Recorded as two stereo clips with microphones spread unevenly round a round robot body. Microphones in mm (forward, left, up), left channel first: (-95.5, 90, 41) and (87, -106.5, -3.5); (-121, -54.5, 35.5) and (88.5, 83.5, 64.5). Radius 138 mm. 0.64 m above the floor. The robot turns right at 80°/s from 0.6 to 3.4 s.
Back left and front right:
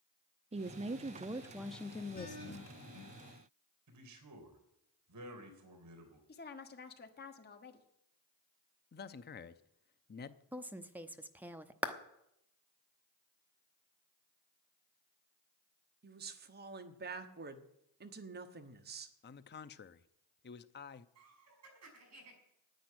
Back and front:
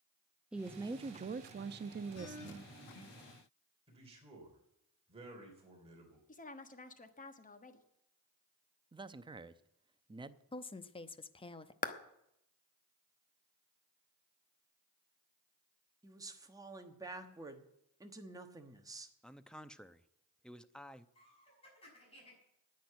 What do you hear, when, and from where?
0.5 s a woman speaking: 60° right, 0.5 m; by 2.7 s 105° left, 0.5 m
2.1 s a guitar: 175° right, 6 m; by 3.1 s 100° right, 6 m
3.9 s a man speaking: 35° right, 3.5 m
6.3 s a woman speaking: straight behind, 1.4 m
8.9 s a man speaking: 100° left, 0.7 m
10.5 s a woman speaking: 110° right, 0.7 m
11.8 s a clap: 120° right, 1.0 m
16.0 s a woman speaking: 45° right, 1.3 m
19.2 s a man speaking: 145° left, 0.6 m
21.1 s laughter: 75° right, 5.5 m